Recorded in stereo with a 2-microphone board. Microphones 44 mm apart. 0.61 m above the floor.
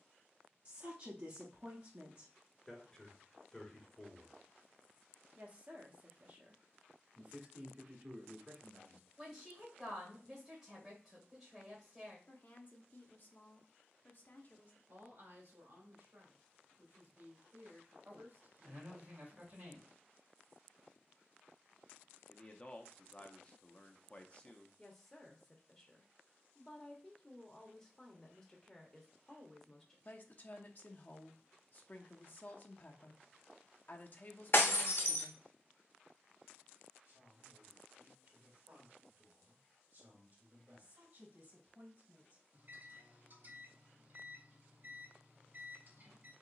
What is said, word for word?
Such a disappointment. Chapter thirty-four. Yes, sir, said Fisher. In sixteen fifty-two it was recognized. When she had gone, Mister Tebrick took the tray upstairs. Her hands and feet were small. Her stature was... All eyes were on the shroud, which was being cleared for oh. first. And another thing, I forgot to name. In the adults, as I was to learn quite soon. Yes, sir, said Fisher. But I think you will always find that Mister Carrot is always most generous. Place the turnips in whole, sprinkle with salt and pepper, add a tablespoon of sugar. Some to the front door, some to the back. Such a disappointment.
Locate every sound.
0.7 s a woman speaking: 40° right (ahead or behind), 0.7 m
2.7 s a man speaking: 10° left (ahead or behind), 1.8 m
5.4 s a woman speaking: 35° right (ahead or behind), 0.9 m
7.2 s a man speaking: 35° right (ahead or behind), 1.2 m
9.2 s a woman speaking: 15° right (ahead or behind), 1.9 m
12.3 s a woman speaking: 45° left (ahead or behind), 0.9 m
14.9 s a woman speaking: 70° right (ahead or behind), 2 m
18.1 s a man speaking: 45° right (ahead or behind), 3 m
22.3 s a man speaking: 25° left (ahead or behind), 0.6 m
24.8 s a woman speaking: 15° left (ahead or behind), 0.8 m
30.1 s a woman speaking: 45° left (ahead or behind), 0.7 m
34.5 s breaking glass: 65° left (ahead or behind), 1.1 m
37.0 s a man speaking: 45° right (ahead or behind), 2.5 m
40.8 s a woman speaking: 55° right (ahead or behind), 2.5 m
42.5 s a microwave: 50° right (ahead or behind), 3 m